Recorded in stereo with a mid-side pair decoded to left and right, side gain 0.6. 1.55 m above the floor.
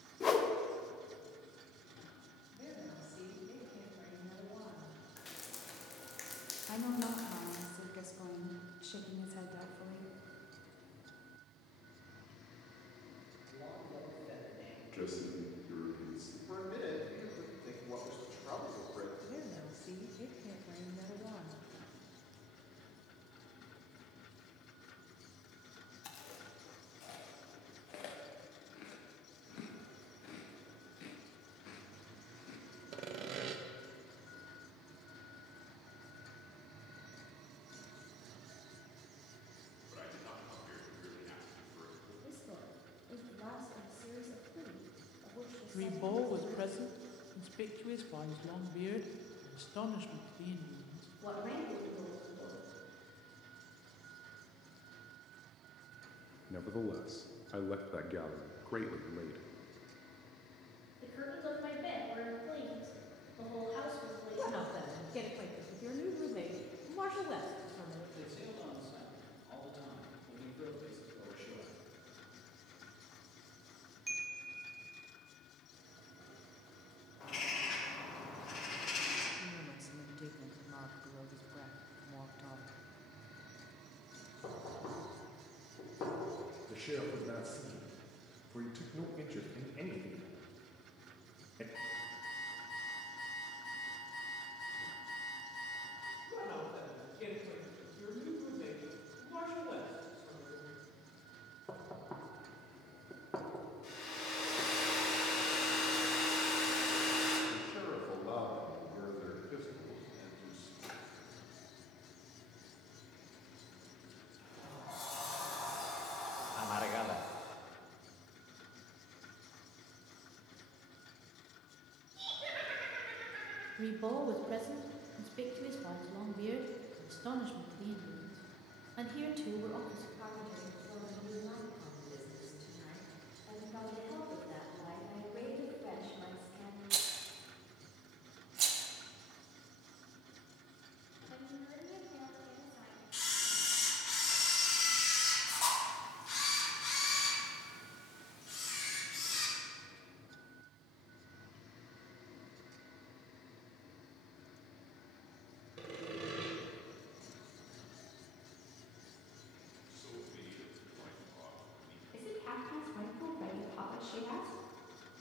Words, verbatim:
I know not how, said Gascoigne, shaking his head doubtfully. Josephine, he repeats. For a minute, you couldn't think what was the trouble with Britain. There now, see, it can't rain another one. Ribot was present, conspicuous by his long beard and astonishment at the Indians. What rank did the Lord? Nevertheless, I left that gathering greatly elated. The curtains of my bed were in flames. The whole house was blazing. Run up then and get acquainted with your new roommate, Marshal West. They sailed on the side all the time, looking for a place to go ashore. Indignant remark below his breath and walked on. The sheriff was not seen, for he took no interest in anything. And run out then, get acquainted with your new roommate, Marshal West. The sheriff allowed them to wear their pistols. Amargada. Ribot was present, conspicuous by his long beard and astonishment at the Indians, and here too were officers. You will not come to business tonight, and by the help of that light, I pray to refresh my scandal. Have you heard me of Harold She asked.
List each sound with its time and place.
0.2 s a whoosh: 35° left, 0.8 m
2.5 s a woman speaking: 40° left, 3.5 m
5.2 s dripping: 20° left, 0.7 m
6.7 s a woman speaking: 60° left, 1.2 m
13.4 s a man speaking: 65° left, 3 m
14.9 s a man speaking: 65° left, 2.5 m
16.5 s a man speaking: 40° left, 3 m
19.2 s a woman speaking: 25° left, 0.8 m
26.0 s chewing: 65° left, 0.9 m
32.9 s sawing: 55° right, 0.7 m
39.9 s a man speaking: 45° left, 3 m
42.2 s a woman speaking: 10° left, 1.2 m
45.7 s a woman speaking: 65° left, 0.7 m
51.2 s a woman speaking: 55° left, 3 m
56.5 s a man speaking: 20° left, 0.5 m
61.0 s a woman speaking: 50° left, 3 m
64.3 s a woman speaking: 30° left, 1.0 m
68.2 s a man speaking: 35° left, 2.5 m
74.1 s a chime: 15° right, 0.7 m
77.2 s a bird: 50° left, 1.6 m
79.4 s a woman speaking: straight ahead, 0.9 m
84.4 s knocking: 65° left, 2.5 m
86.7 s a man speaking: straight ahead, 1.3 m
91.7 s an alarm clock: 65° left, 3 m
96.2 s a woman speaking: 35° left, 3 m
101.7 s knocking: 10° left, 1.4 m
103.8 s a hair dryer: 70° left, 3.5 m
107.5 s a man speaking: 55° left, 2 m
110.8 s a drawer: 15° left, 1.9 m
114.4 s a sliding door: 50° left, 2.5 m
116.5 s a man speaking: 35° left, 0.9 m
122.2 s laughter: 50° right, 1.3 m
123.8 s a woman speaking: 45° right, 1.4 m
130.2 s a woman speaking: 35° left, 3.5 m
136.9 s a rattle: 55° right, 1.0 m
141.3 s a woman speaking: 60° left, 3 m
143.1 s a camera shutter: 60° left, 3 m
155.8 s sawing: 60° right, 2 m
159.9 s a man speaking: 35° left, 3 m
162.1 s a woman speaking: 40° left, 1.6 m